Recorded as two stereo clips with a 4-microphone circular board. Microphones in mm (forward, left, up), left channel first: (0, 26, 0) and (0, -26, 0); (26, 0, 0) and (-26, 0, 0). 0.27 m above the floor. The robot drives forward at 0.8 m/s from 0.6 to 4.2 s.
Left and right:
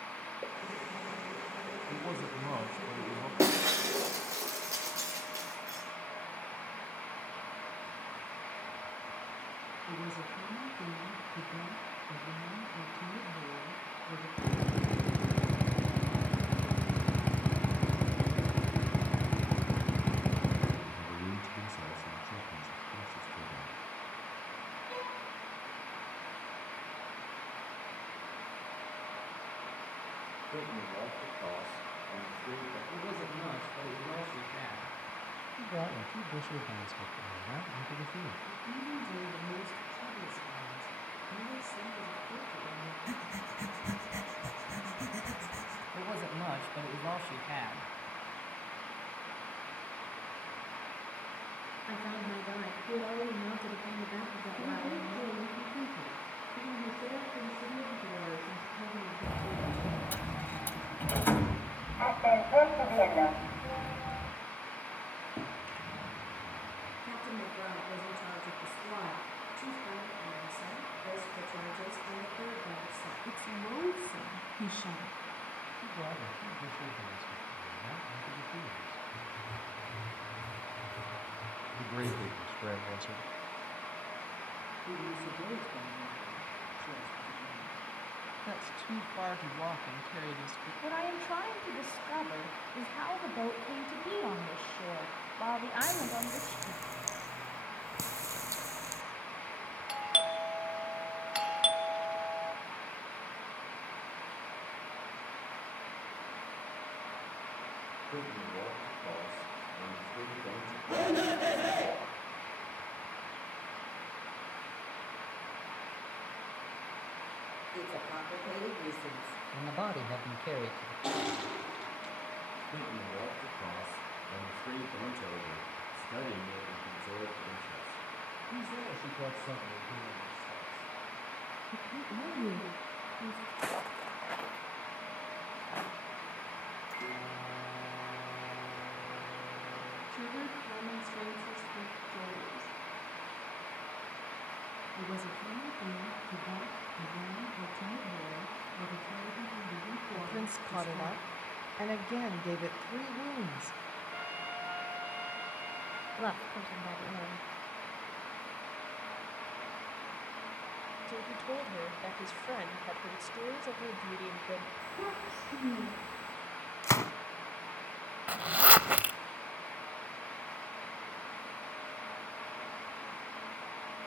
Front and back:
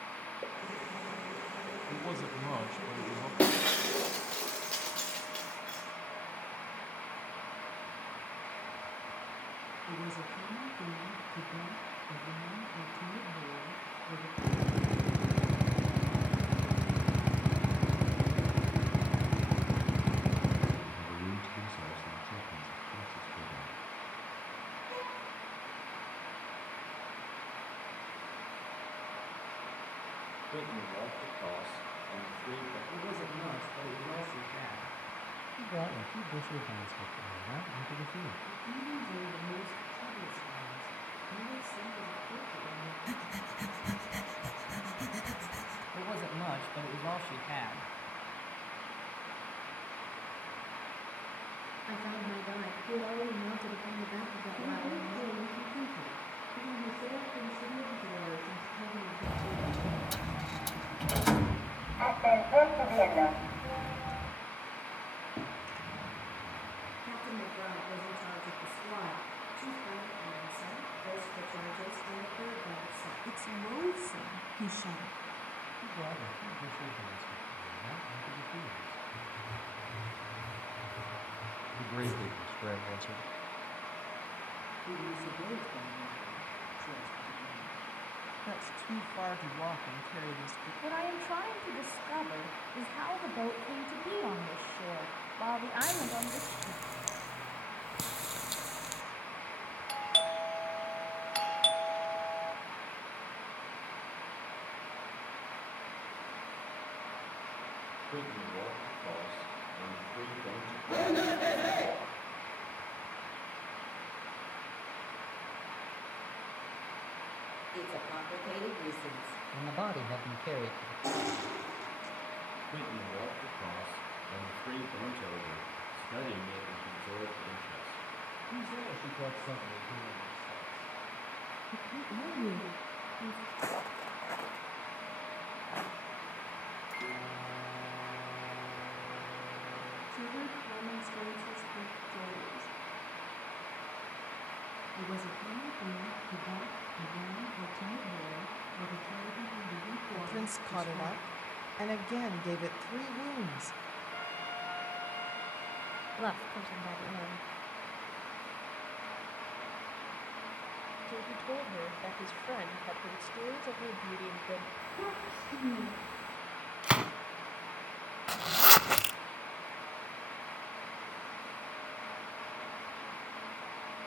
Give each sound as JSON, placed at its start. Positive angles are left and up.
{"t": 0.4, "sound": "a pop", "azimuth_deg": -150, "distance_m": 2.5}
{"t": 1.9, "sound": "a man speaking", "azimuth_deg": -75, "distance_m": 1.8}
{"t": 3.4, "sound": "breaking glass", "azimuth_deg": -65, "distance_m": 4.0}
{"t": 9.9, "sound": "a woman speaking", "azimuth_deg": -160, "distance_m": 3.5}
{"t": 14.4, "sound": "a drill", "azimuth_deg": 130, "distance_m": 1.9}
{"t": 20.9, "sound": "a man speaking", "azimuth_deg": 65, "distance_m": 4.5}
{"t": 24.9, "sound": "a violin", "azimuth_deg": 155, "distance_m": 7.0}
{"t": 30.5, "sound": "a man speaking", "azimuth_deg": -100, "distance_m": 9.0}
{"t": 32.9, "sound": "a man speaking", "azimuth_deg": 160, "distance_m": 5.0}
{"t": 35.6, "sound": "a man speaking", "azimuth_deg": 15, "distance_m": 1.2}
{"t": 38.5, "sound": "a woman speaking", "azimuth_deg": -125, "distance_m": 5.0}
{"t": 43.1, "sound": "breathing", "azimuth_deg": -95, "distance_m": 1.9}
{"t": 45.9, "sound": "a man speaking", "azimuth_deg": -50, "distance_m": 2.0}
{"t": 51.9, "sound": "a woman speaking", "azimuth_deg": 140, "distance_m": 3.5}
{"t": 54.5, "sound": "a woman speaking", "azimuth_deg": -165, "distance_m": 4.5}
{"t": 59.2, "sound": "a sliding door", "azimuth_deg": 85, "distance_m": 1.7}
{"t": 65.4, "sound": "a drawer", "azimuth_deg": -140, "distance_m": 4.0}
{"t": 67.0, "sound": "a woman speaking", "azimuth_deg": -130, "distance_m": 4.5}
{"t": 73.2, "sound": "a woman speaking", "azimuth_deg": 150, "distance_m": 2.0}
{"t": 75.8, "sound": "a man speaking", "azimuth_deg": -145, "distance_m": 1.9}
{"t": 79.1, "sound": "writing", "azimuth_deg": -135, "distance_m": 7.0}
{"t": 81.8, "sound": "a man speaking", "azimuth_deg": -45, "distance_m": 1.1}
{"t": 84.9, "sound": "a woman speaking", "azimuth_deg": -50, "distance_m": 7.0}
{"t": 88.5, "sound": "a woman speaking", "azimuth_deg": -25, "distance_m": 1.3}
{"t": 90.8, "sound": "a woman speaking", "azimuth_deg": 150, "distance_m": 1.3}
{"t": 95.8, "sound": "frying", "azimuth_deg": -100, "distance_m": 1.7}
{"t": 99.9, "sound": "a doorbell", "azimuth_deg": -45, "distance_m": 1.5}
{"t": 108.1, "sound": "a man speaking", "azimuth_deg": 115, "distance_m": 8.0}
{"t": 110.9, "sound": "a shout", "azimuth_deg": -65, "distance_m": 5.0}
{"t": 117.7, "sound": "a woman speaking", "azimuth_deg": -100, "distance_m": 8.5}
{"t": 119.5, "sound": "a man speaking", "azimuth_deg": -150, "distance_m": 1.2}
{"t": 121.0, "sound": "crushing", "azimuth_deg": -165, "distance_m": 10.0}
{"t": 122.7, "sound": "a man speaking", "azimuth_deg": 125, "distance_m": 4.0}
{"t": 128.5, "sound": "a man speaking", "azimuth_deg": -65, "distance_m": 7.0}
{"t": 131.7, "sound": "a woman speaking", "azimuth_deg": -60, "distance_m": 8.0}
{"t": 133.5, "sound": "footsteps", "azimuth_deg": -5, "distance_m": 0.9}
{"t": 136.9, "sound": "a microwave", "azimuth_deg": 90, "distance_m": 3.5}
{"t": 140.1, "sound": "a woman speaking", "azimuth_deg": 15, "distance_m": 2.5}
{"t": 145.0, "sound": "a woman speaking", "azimuth_deg": -110, "distance_m": 3.0}
{"t": 150.1, "sound": "a woman speaking", "azimuth_deg": -100, "distance_m": 1.0}
{"t": 154.1, "sound": "a trumpet", "azimuth_deg": -40, "distance_m": 6.0}
{"t": 156.2, "sound": "a woman speaking", "azimuth_deg": 80, "distance_m": 1.2}
{"t": 161.1, "sound": "a woman speaking", "azimuth_deg": 10, "distance_m": 0.9}
{"t": 164.8, "sound": "a child speaking", "azimuth_deg": -120, "distance_m": 7.0}
{"t": 166.8, "sound": "a gunshot", "azimuth_deg": 110, "distance_m": 0.5}
{"t": 168.3, "sound": "a zipper", "azimuth_deg": -95, "distance_m": 0.6}